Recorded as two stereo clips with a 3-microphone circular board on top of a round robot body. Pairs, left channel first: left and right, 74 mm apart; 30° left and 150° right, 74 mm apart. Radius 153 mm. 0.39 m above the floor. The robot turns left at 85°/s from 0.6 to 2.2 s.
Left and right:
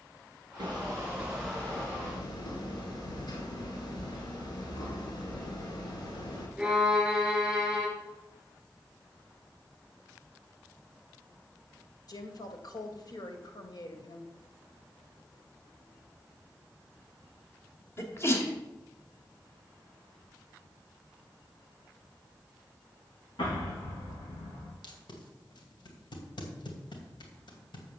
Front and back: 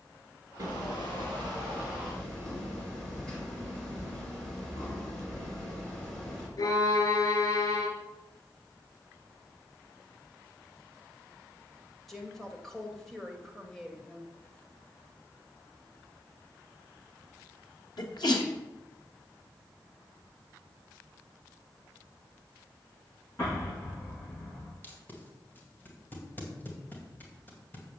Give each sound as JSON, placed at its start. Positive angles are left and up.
{"t": 0.6, "sound": "hammering", "azimuth_deg": -110, "distance_m": 4.0}
{"t": 6.6, "sound": "a violin", "azimuth_deg": 0, "distance_m": 3.0}
{"t": 12.1, "sound": "a woman speaking", "azimuth_deg": 115, "distance_m": 2.0}
{"t": 18.0, "sound": "a sneeze", "azimuth_deg": 40, "distance_m": 2.5}
{"t": 23.4, "sound": "an explosion", "azimuth_deg": 85, "distance_m": 5.5}
{"t": 24.8, "sound": "tape being pulled", "azimuth_deg": 95, "distance_m": 2.5}